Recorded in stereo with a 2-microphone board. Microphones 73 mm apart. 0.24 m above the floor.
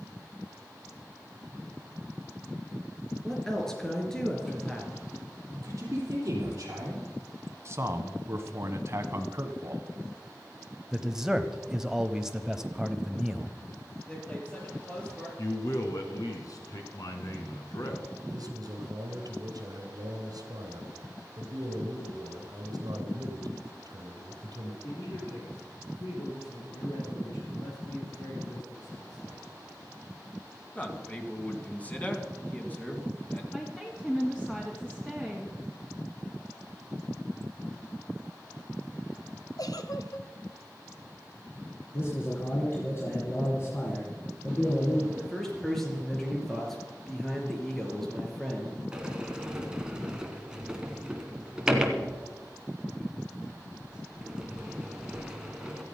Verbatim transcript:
What else could I do after that? What could you be thinking of, child? Some were for an attack on Kirkwall. The dessert is always the best part of the meal. They played such a close part. You will at least take my name and bread. This was a bar to which I had long aspired. But being a little boy, I was not moved. Immediately, we were which must be very difficult. But people would consider, he observed, that I thanked him and decided to stay. This is a honor to which I had long aspired. But being a little the first person to mentoring thoughts behind the ego was my friend.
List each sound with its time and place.
3.2 s a woman speaking: 10° left (ahead or behind), 4 m
5.5 s a woman speaking: 45° right (ahead or behind), 6.5 m
7.7 s a man speaking: 40° right (ahead or behind), 1.6 m
10.9 s a man speaking: 10° right (ahead or behind), 1.1 m
14.1 s a woman speaking: 20° left (ahead or behind), 6.5 m
15.4 s a man speaking: 60° left (ahead or behind), 3 m
18.3 s a man speaking: 60° right (ahead or behind), 2.5 m
24.8 s a man speaking: 75° left (ahead or behind), 9.5 m
30.8 s a man speaking: 20° left (ahead or behind), 2.5 m
33.5 s a woman speaking: 10° left (ahead or behind), 1.9 m
39.6 s a giggle: 65° left (ahead or behind), 1.1 m
41.9 s a man speaking: 35° left (ahead or behind), 2.5 m
45.2 s a man speaking: 5° left (ahead or behind), 4.5 m
48.9 s a sliding door: 10° right (ahead or behind), 1.8 m